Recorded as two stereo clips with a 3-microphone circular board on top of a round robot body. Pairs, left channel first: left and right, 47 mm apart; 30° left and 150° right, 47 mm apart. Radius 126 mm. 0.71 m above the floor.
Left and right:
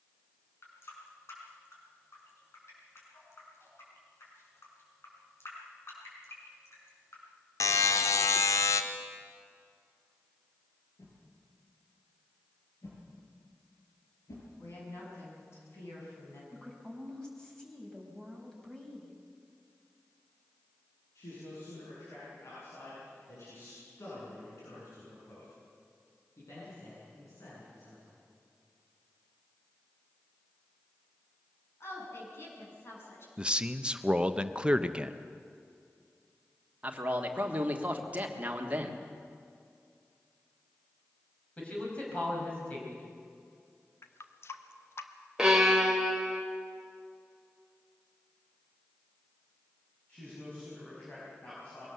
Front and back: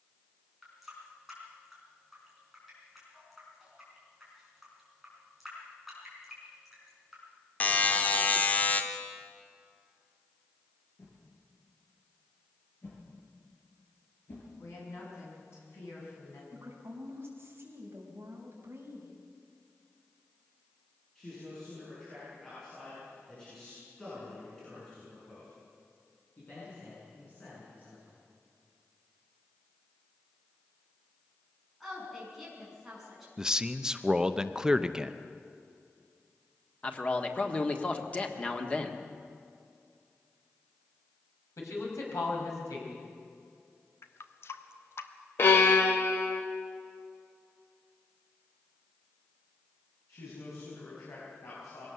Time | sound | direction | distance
0.6 | a running tap | 125° left | 5 m
7.6 | a buzzer | 90° left | 1.0 m
11.0 | a whoosh | 80° left | 6.5 m
14.6 | a woman speaking | 60° left | 7.5 m
16.5 | a woman speaking | 165° left | 4 m
21.1 | a man speaking | 110° left | 8 m
26.4 | a man speaking | 80° left | 7.5 m
31.8 | a woman speaking | 120° left | 7 m
33.4 | a man speaking | 105° right | 0.9 m
36.8 | a man speaking | 30° right | 1.6 m
41.6 | a man speaking | 25° left | 5.5 m
44.0 | a running tap | 60° left | 1.0 m
45.4 | a violin | 10° right | 1.6 m
50.1 | a man speaking | 30° left | 6 m